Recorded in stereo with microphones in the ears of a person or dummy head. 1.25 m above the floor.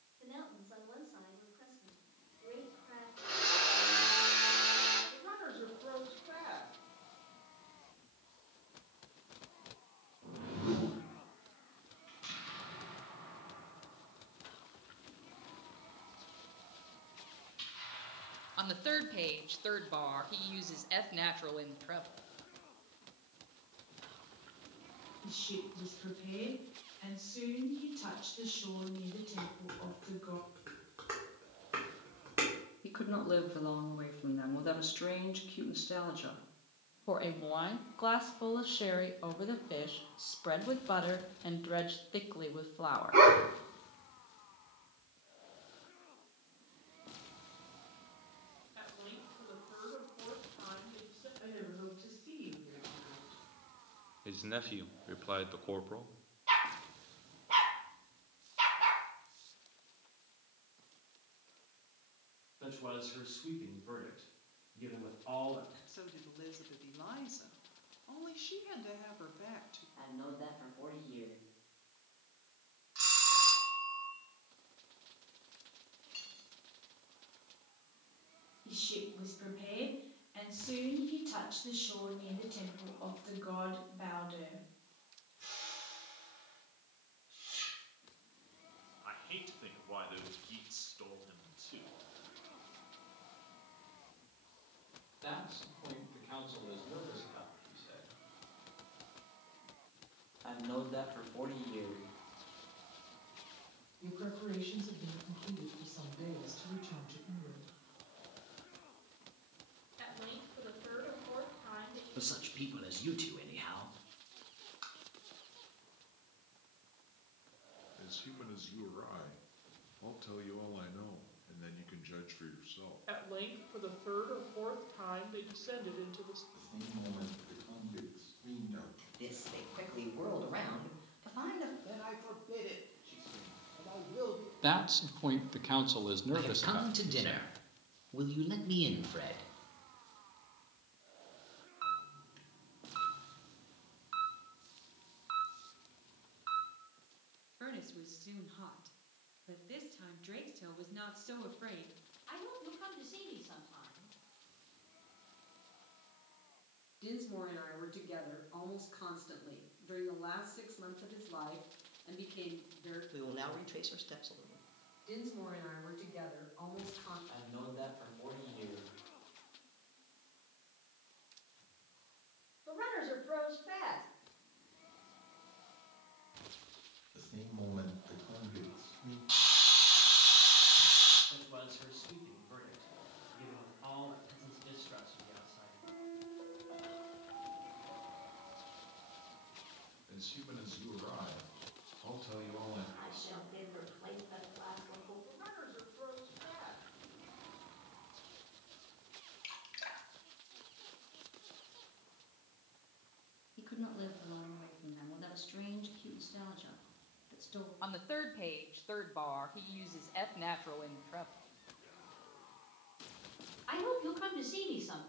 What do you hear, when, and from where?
0.2 s a woman speaking: 35° right (ahead or behind), 3.5 m
3.2 s a blender: 5° left (ahead or behind), 5 m
5.1 s a woman speaking: 30° right (ahead or behind), 2.5 m
10.2 s a whoosh: 40° right (ahead or behind), 2 m
12.1 s an explosion: centre (ahead or behind), 5 m
18.6 s a woman speaking: 50° right (ahead or behind), 0.7 m
25.2 s a woman speaking: centre (ahead or behind), 4 m
29.4 s dishes clattering: 15° right (ahead or behind), 2 m
32.8 s a woman speaking: 65° left (ahead or behind), 0.9 m
37.1 s a woman speaking: 30° left (ahead or behind), 0.8 m
43.1 s a dog barking: 50° right (ahead or behind), 2.5 m
48.8 s a woman speaking: 25° right (ahead or behind), 3 m
51.4 s a woman speaking: 40° right (ahead or behind), 3 m
54.2 s a man speaking: 10° right (ahead or behind), 0.5 m
56.5 s a dog barking: 35° right (ahead or behind), 1.7 m
62.6 s a man speaking: 20° right (ahead or behind), 4 m
65.9 s a woman speaking: 65° left (ahead or behind), 1.0 m
70.0 s a man speaking: 5° right (ahead or behind), 2.5 m
73.0 s a bell: 45° right (ahead or behind), 1.8 m
76.1 s cutlery clinking: 40° left (ahead or behind), 1.7 m
78.7 s a woman speaking: 5° right (ahead or behind), 2.5 m
85.4 s a whoosh: 40° right (ahead or behind), 3 m
89.0 s a man speaking: 75° right (ahead or behind), 1.5 m
95.2 s a man speaking: 20° right (ahead or behind), 5 m
100.4 s a man speaking: 5° right (ahead or behind), 2 m
104.0 s a woman speaking: 10° right (ahead or behind), 5 m
110.0 s a woman speaking: 45° right (ahead or behind), 3 m
112.2 s a man speaking: 55° right (ahead or behind), 1.0 m
114.8 s tapping: 20° right (ahead or behind), 0.8 m
118.0 s a man speaking: 55° left (ahead or behind), 0.6 m
123.1 s a woman speaking: 20° right (ahead or behind), 1.5 m
126.5 s a man speaking: 25° right (ahead or behind), 5 m
129.0 s a man speaking: 30° right (ahead or behind), 2.5 m
131.8 s a man speaking: 15° right (ahead or behind), 0.9 m
134.6 s a man speaking: 25° right (ahead or behind), 0.7 m
136.3 s a man speaking: 25° right (ahead or behind), 0.7 m
141.8 s a camera shutter: 60° right (ahead or behind), 1.4 m
147.6 s a woman speaking: 60° right (ahead or behind), 1.3 m
152.3 s a woman speaking: 5° right (ahead or behind), 4.5 m
157.0 s a woman speaking: 30° left (ahead or behind), 2.5 m
163.1 s a man speaking: 25° right (ahead or behind), 1.0 m
165.1 s a woman speaking: centre (ahead or behind), 5 m
167.3 s a man speaking: 20° right (ahead or behind), 5 m
172.7 s a woman speaking: 10° right (ahead or behind), 4 m
177.1 s a man speaking: 50° right (ahead or behind), 2.5 m
179.3 s a camera shutter: 5° right (ahead or behind), 3.5 m
181.3 s a man speaking: 10° right (ahead or behind), 4 m
185.8 s a piano: 30° right (ahead or behind), 3 m
190.1 s a man speaking: 20° right (ahead or behind), 4 m
192.9 s a woman speaking: 20° right (ahead or behind), 4.5 m
195.2 s a woman speaking: 10° right (ahead or behind), 3 m
199.4 s dripping: 45° left (ahead or behind), 1.2 m
203.6 s a woman speaking: 65° left (ahead or behind), 1.4 m
207.8 s a woman speaking: 15° left (ahead or behind), 0.6 m
213.7 s a woman speaking: 10° left (ahead or behind), 3 m